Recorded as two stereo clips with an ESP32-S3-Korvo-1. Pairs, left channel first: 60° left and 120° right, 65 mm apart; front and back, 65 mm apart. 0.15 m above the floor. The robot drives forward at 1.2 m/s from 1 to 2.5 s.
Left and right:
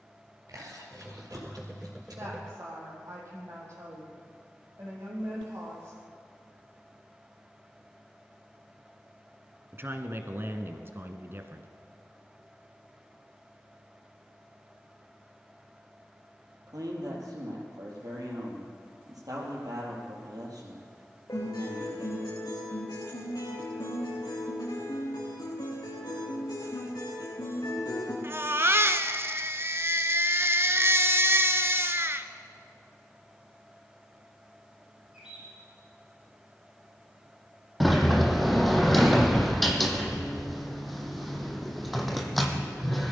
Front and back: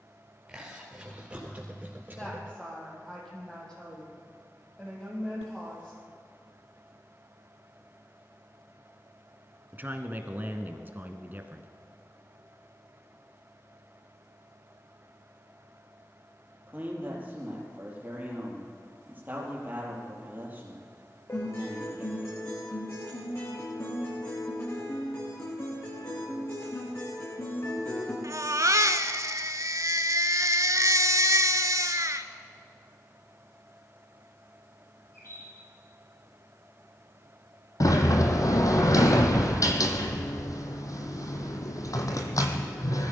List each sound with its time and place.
0.5 s chewing: 100° right, 4 m; by 2.2 s 120° right, 4.5 m
2.2 s a woman speaking: 75° right, 6.5 m; by 6.0 s 80° right, 6.5 m
9.7 s a man speaking: 140° right, 1.4 m
16.7 s a man speaking: 120° right, 5 m
21.3 s a guitar: 40° left, 6 m
28.2 s a baby crying: 165° right, 0.8 m
35.1 s a bird: 45° right, 7.5 m
37.8 s a sliding door: 30° right, 1.5 m